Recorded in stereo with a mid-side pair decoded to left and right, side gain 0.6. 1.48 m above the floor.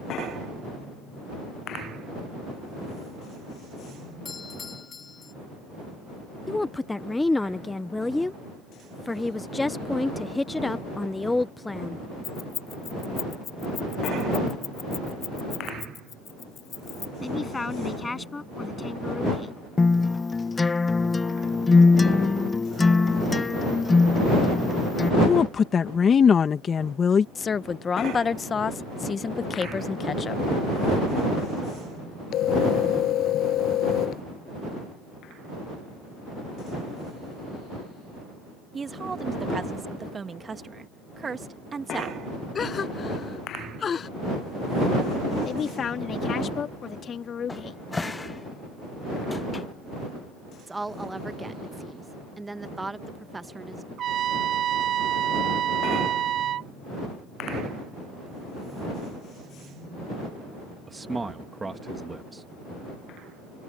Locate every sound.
4.2 s a doorbell: 30° left
6.5 s a woman speaking: 10° left
12.2 s keys jangling: 45° left
17.2 s a man speaking: 15° left
19.8 s a guitar: 20° left
25.2 s a woman speaking: 35° left
27.4 s a woman speaking: 30° left
32.3 s a phone ringing: 55° left
38.7 s a woman speaking: 30° right
42.5 s a gasp: 35° left
45.4 s a man speaking: 40° left
47.5 s a cupboard door: 15° left
50.7 s a woman speaking: 15° right
54.0 s a trumpet: 50° right
60.9 s a man speaking: 20° right